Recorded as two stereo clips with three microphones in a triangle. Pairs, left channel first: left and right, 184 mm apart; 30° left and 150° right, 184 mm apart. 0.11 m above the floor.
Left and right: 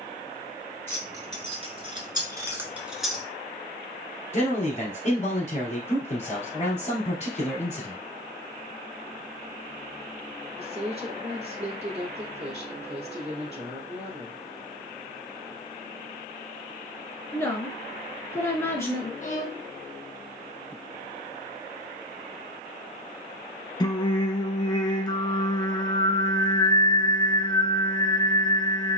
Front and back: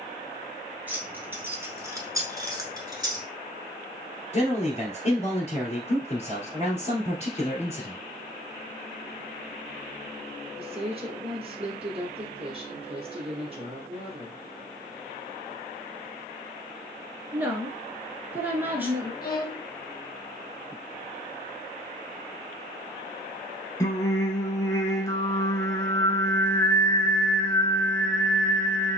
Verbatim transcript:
General events involuntarily group themselves around some particular incident. The sage at once lifted up the fish and placed it in a jar of water. No, but I imagine it will.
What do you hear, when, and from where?
0.9 s keys jangling: 70° right, 1.4 m; by 3.2 s 175° left, 1.1 m
4.3 s a man speaking: 60° left, 2 m
10.6 s a woman speaking: 115° right, 2.0 m
17.3 s a woman speaking: 145° left, 1.4 m
19.2 s a violin: 55° left, 0.6 m
23.8 s singing: 75° left, 0.6 m